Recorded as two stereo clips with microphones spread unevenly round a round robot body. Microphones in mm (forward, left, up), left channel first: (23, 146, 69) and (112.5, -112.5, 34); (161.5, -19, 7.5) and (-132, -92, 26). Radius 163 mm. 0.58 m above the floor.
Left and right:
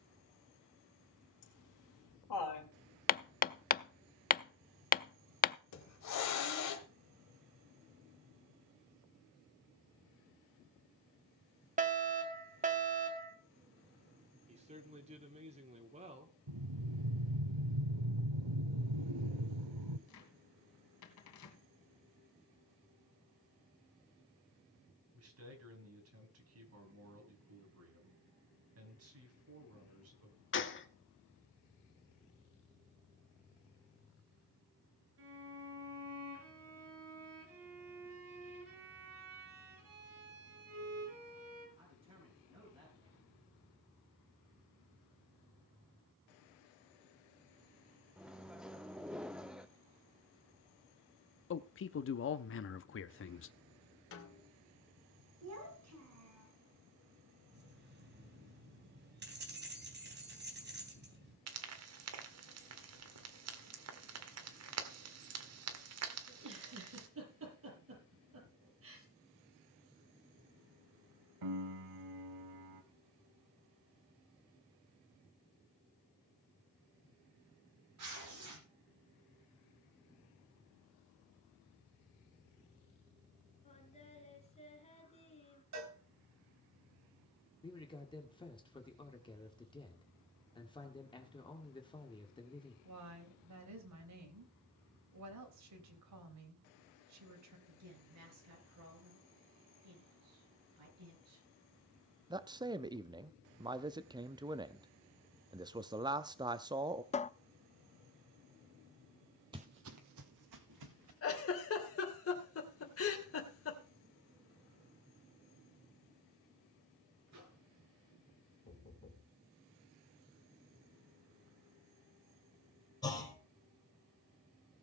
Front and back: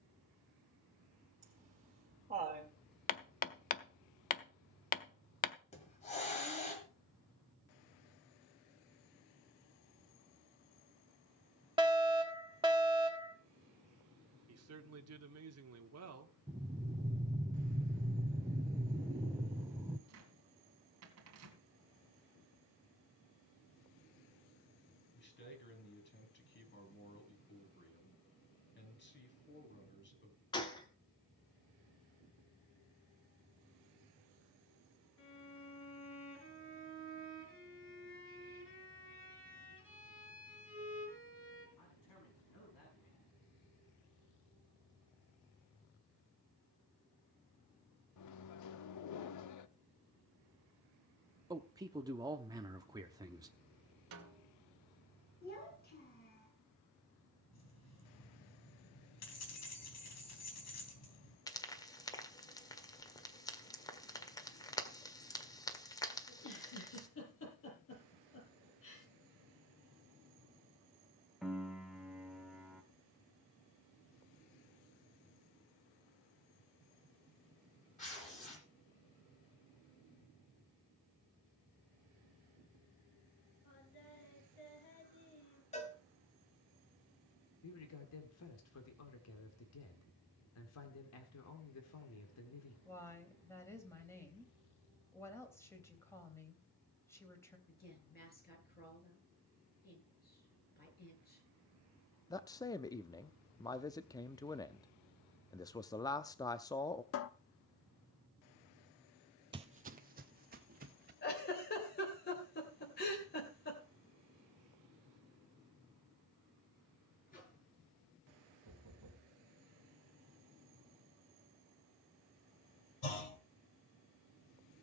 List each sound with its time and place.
1.4 s laughter: 125° left, 2 m
3.1 s hammering: 55° left, 0.5 m
5.7 s a hiss: 85° left, 1.8 m
11.8 s a fire alarm: 95° right, 1.8 m
14.5 s a man speaking: 130° right, 1.2 m
16.5 s breathing: 85° right, 0.9 m
20.1 s a cupboard door: 145° left, 1.8 m
25.1 s a man speaking: 40° right, 5 m
30.5 s a gunshot: 80° left, 1.6 m
35.2 s a violin: 35° right, 4.5 m
41.8 s a man speaking: straight ahead, 5.5 m
48.2 s a microwave: 10° left, 0.7 m
51.5 s a man speaking: 120° left, 0.6 m
54.1 s a snare drum: 160° left, 2 m
55.4 s a child speaking: 45° right, 5 m
57.5 s keys jangling: 20° right, 3.5 m
61.5 s frying: 60° right, 1.7 m
66.3 s a giggle: 30° right, 6.5 m
71.4 s a piano: 75° right, 1.3 m
78.0 s tearing paper: 55° right, 10 m
83.6 s singing: 45° left, 4 m
85.7 s a cowbell: 55° right, 3.5 m
87.6 s a man speaking: 35° left, 2.0 m
92.8 s a woman speaking: 65° right, 3.5 m
97.7 s a woman speaking: 45° right, 8.5 m
102.3 s a man speaking: 40° right, 0.6 m
107.1 s a cupboard door: 40° left, 0.5 m
109.5 s footsteps: 140° right, 0.6 m; by 111.1 s 105° right, 2 m
111.2 s a giggle: 70° left, 3 m
117.3 s a microwave: 50° right, 9.5 m
118.7 s knocking: 170° left, 2.5 m
123.0 s a clunk: 35° left, 5 m